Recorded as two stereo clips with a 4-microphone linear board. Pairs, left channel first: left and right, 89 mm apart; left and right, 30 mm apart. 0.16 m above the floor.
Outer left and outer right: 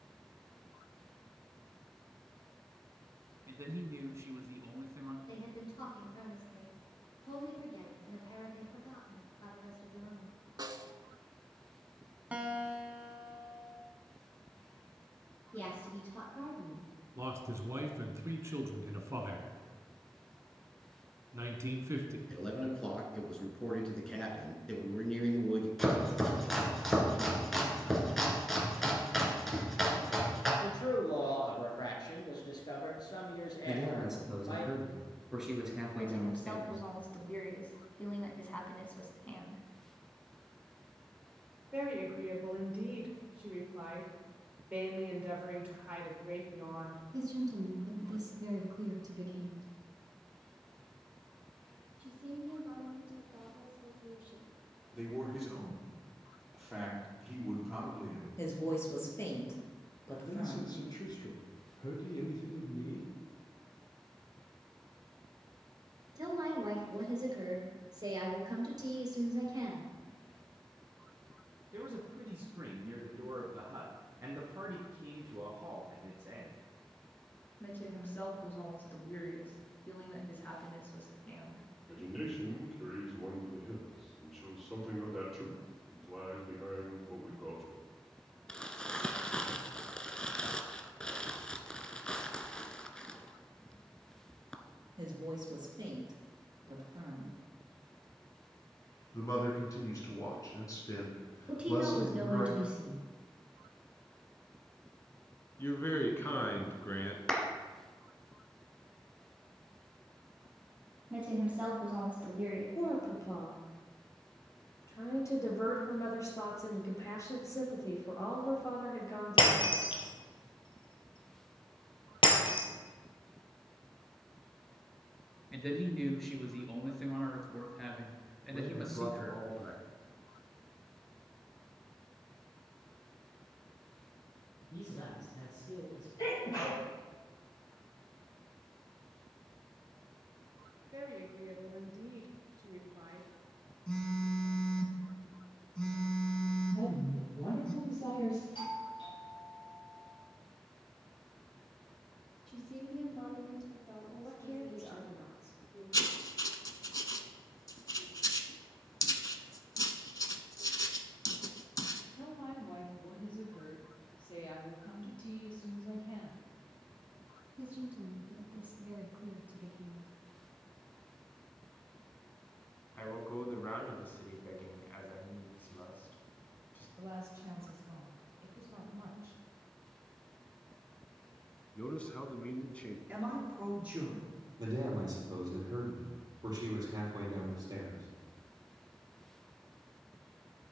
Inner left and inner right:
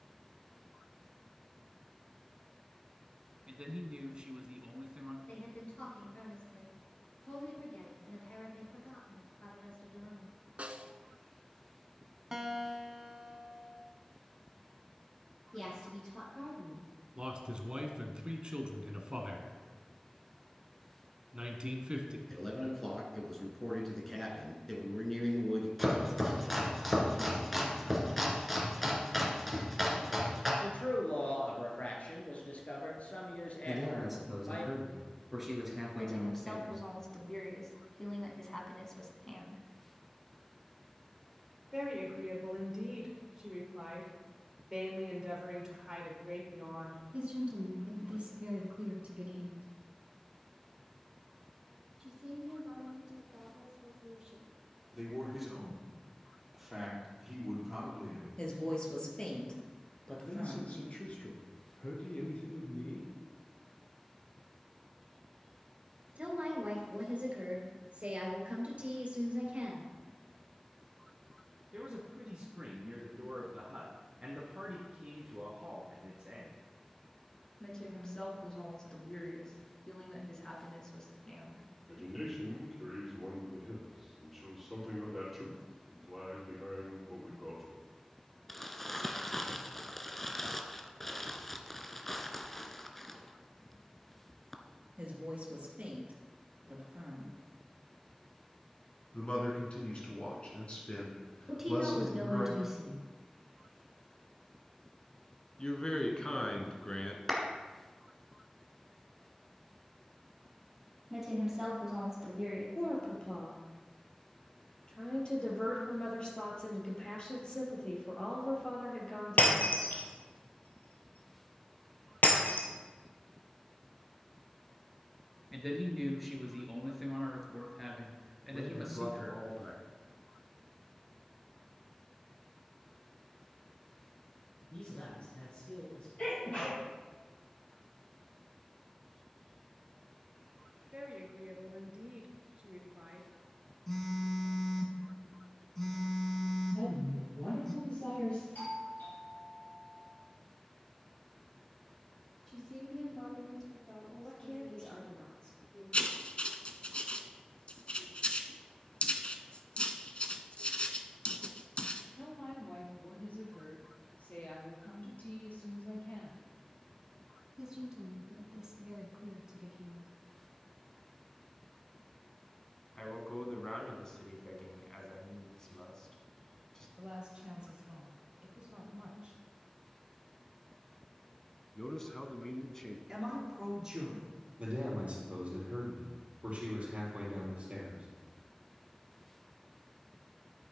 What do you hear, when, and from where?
3.5 s a man speaking: 35° right (ahead or behind), 1.2 m
5.3 s a woman speaking: 50° left (ahead or behind), 3 m
10.6 s a snare drum: 50° right (ahead or behind), 0.6 m
12.3 s a guitar: 15° right (ahead or behind), 1.1 m
15.5 s a woman speaking: 25° left (ahead or behind), 3.5 m
17.1 s a man speaking: 35° right (ahead or behind), 1.3 m
22.3 s a man speaking: 5° left (ahead or behind), 1.9 m
25.8 s chopping: 5° left (ahead or behind), 2 m
30.6 s a man speaking: 50° left (ahead or behind), 2.5 m
33.6 s a man speaking: 5° right (ahead or behind), 3 m
36.0 s a woman speaking: 15° left (ahead or behind), 1.5 m
41.7 s a woman speaking: 15° right (ahead or behind), 4 m
47.1 s a woman speaking: 45° right (ahead or behind), 2.5 m
52.0 s a woman speaking: 15° right (ahead or behind), 3 m
54.9 s a man speaking: centre (ahead or behind), 4.5 m
58.4 s a woman speaking: 30° left (ahead or behind), 2.5 m
60.2 s a man speaking: 50° left (ahead or behind), 2.5 m
66.2 s a woman speaking: 50° right (ahead or behind), 2.5 m
71.7 s a man speaking: 30° right (ahead or behind), 2 m
77.6 s a woman speaking: 20° left (ahead or behind), 2.5 m
81.9 s a man speaking: centre (ahead or behind), 5 m
88.5 s crumpling: 10° left (ahead or behind), 0.8 m
95.0 s a woman speaking: 50° right (ahead or behind), 2.5 m
99.1 s a man speaking: 40° left (ahead or behind), 2 m
101.5 s a woman speaking: 15° right (ahead or behind), 2.5 m
105.6 s a man speaking: 25° left (ahead or behind), 1.5 m
107.3 s a clap: 10° left (ahead or behind), 1.5 m
111.1 s a woman speaking: 15° right (ahead or behind), 4 m
112.8 s a woman speaking: 35° left (ahead or behind), 3 m
119.4 s breaking glass: 75° left (ahead or behind), 1.4 m
125.5 s a man speaking: 5° left (ahead or behind), 2 m
128.5 s a man speaking: 15° left (ahead or behind), 1.5 m
134.7 s a man speaking: 45° left (ahead or behind), 3 m
136.2 s a sneeze: 50° left (ahead or behind), 5 m
140.9 s a woman speaking: 45° right (ahead or behind), 2 m
143.9 s a phone buzzing: 10° left (ahead or behind), 1.5 m
146.7 s a woman speaking: 50° left (ahead or behind), 5.5 m
148.6 s a doorbell: 70° left (ahead or behind), 4.5 m
152.5 s a woman speaking: 5° left (ahead or behind), 4 m
154.2 s a woman speaking: 35° left (ahead or behind), 4 m
155.9 s writing: 45° left (ahead or behind), 0.7 m
162.1 s a woman speaking: 65° left (ahead or behind), 3.5 m
167.6 s a woman speaking: 20° right (ahead or behind), 1.2 m
172.9 s a man speaking: 20° left (ahead or behind), 1.3 m
177.0 s a woman speaking: 30° right (ahead or behind), 4 m
181.8 s a man speaking: 15° left (ahead or behind), 1.1 m
183.1 s a man speaking: 15° right (ahead or behind), 3.5 m
184.6 s a man speaking: 50° right (ahead or behind), 4 m